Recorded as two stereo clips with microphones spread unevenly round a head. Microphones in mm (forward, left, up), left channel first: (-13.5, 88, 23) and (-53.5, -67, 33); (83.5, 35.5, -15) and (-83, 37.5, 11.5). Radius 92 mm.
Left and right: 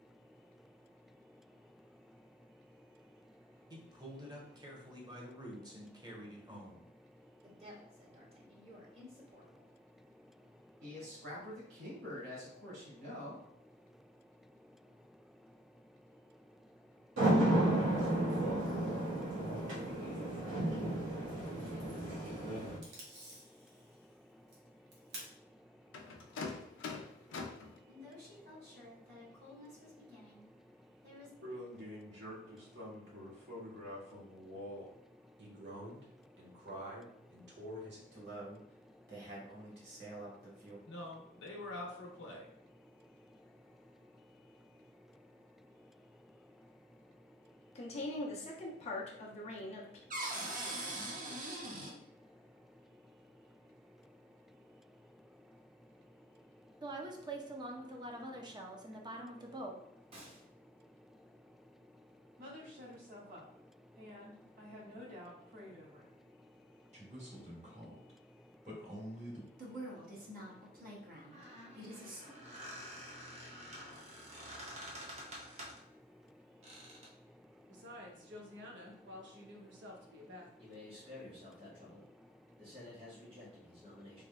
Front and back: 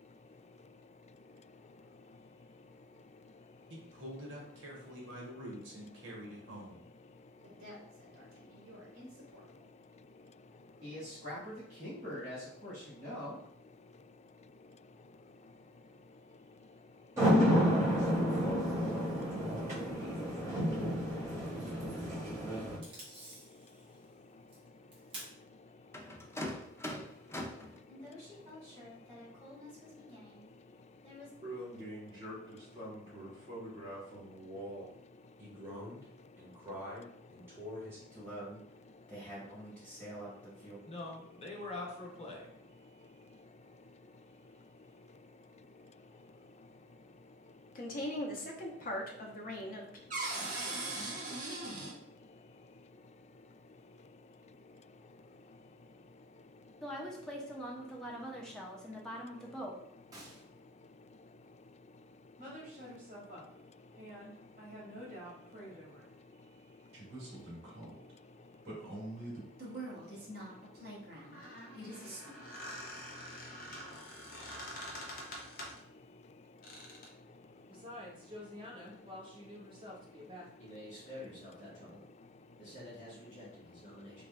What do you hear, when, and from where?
3.7 s a man speaking: 170° right, 1.2 m
7.4 s a woman speaking: 160° right, 1.5 m
10.8 s a man speaking: 125° right, 1.9 m
17.2 s a door slam: 105° right, 1.4 m
22.8 s tape being pulled: 120° right, 1.0 m
25.9 s a rattle: 80° left, 0.5 m
27.9 s a woman speaking: 80° right, 2.0 m
31.4 s a man speaking: 115° right, 1.8 m
35.4 s a man speaking: 100° right, 1.4 m
38.1 s a man speaking: 80° right, 1.6 m
40.9 s a man speaking: 55° left, 1.0 m
47.8 s a woman speaking: 25° left, 0.8 m
50.1 s a cupboard door: 130° right, 0.8 m
56.8 s a woman speaking: 65° right, 0.5 m
60.1 s a gunshot: 130° right, 0.7 m
62.4 s a woman speaking: 130° right, 1.9 m
66.9 s a man speaking: 150° right, 1.8 m
69.6 s a woman speaking: 140° right, 1.1 m
71.3 s a squeak: 45° right, 0.6 m
77.7 s a woman speaking: 115° right, 0.9 m
80.6 s a man speaking: 45° right, 1.7 m